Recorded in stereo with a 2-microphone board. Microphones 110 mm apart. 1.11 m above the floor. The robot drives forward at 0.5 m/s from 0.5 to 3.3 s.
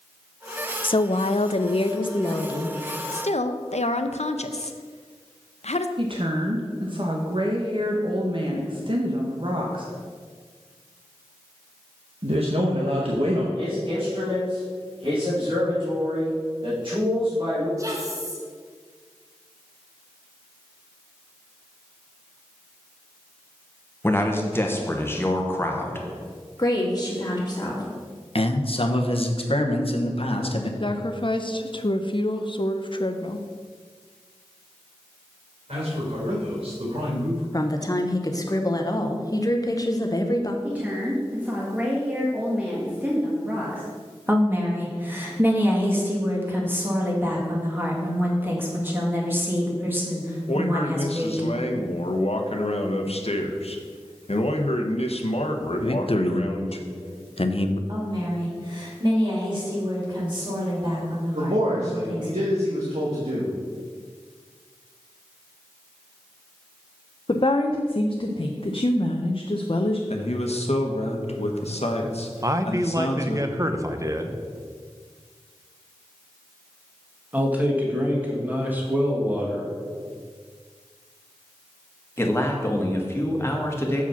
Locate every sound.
0.8 s a woman speaking: 50° left (ahead or behind), 0.5 m; by 2.7 s 35° left (ahead or behind), 0.8 m
3.1 s a woman speaking: 80° left, 0.6 m; by 5.9 s 85° left, 0.6 m
6.0 s a woman speaking: 50° right (ahead or behind), 1.1 m
12.2 s a man speaking: 60° right (ahead or behind), 1.0 m
13.6 s a man speaking: 55° right (ahead or behind), 3.5 m
17.8 s a woman speaking: 30° right (ahead or behind), 1.2 m
24.0 s a man speaking: 20° left (ahead or behind), 0.9 m
26.6 s a woman speaking: 40° left (ahead or behind), 2 m
28.4 s a man speaking: 60° left (ahead or behind), 0.9 m
30.8 s a woman speaking: 50° left (ahead or behind), 0.6 m
35.7 s a man speaking: 75° right (ahead or behind), 3.5 m
37.5 s a woman speaking: 35° left (ahead or behind), 0.9 m
40.6 s a woman speaking: 15° right (ahead or behind), 1.2 m
44.3 s a woman speaking: 20° right (ahead or behind), 1.8 m
50.5 s a man speaking: 70° left (ahead or behind), 0.8 m
55.8 s a man speaking: 60° left (ahead or behind), 0.7 m
57.9 s a woman speaking: 45° right (ahead or behind), 3.5 m
61.3 s a man speaking: 75° right (ahead or behind), 1.3 m
67.3 s a woman speaking: 55° left (ahead or behind), 0.5 m
70.1 s a man speaking: 75° left (ahead or behind), 1.1 m
72.4 s a man speaking: 30° right (ahead or behind), 0.7 m
77.3 s a man speaking: 15° right (ahead or behind), 1.7 m
82.2 s a man speaking: 25° left (ahead or behind), 1.3 m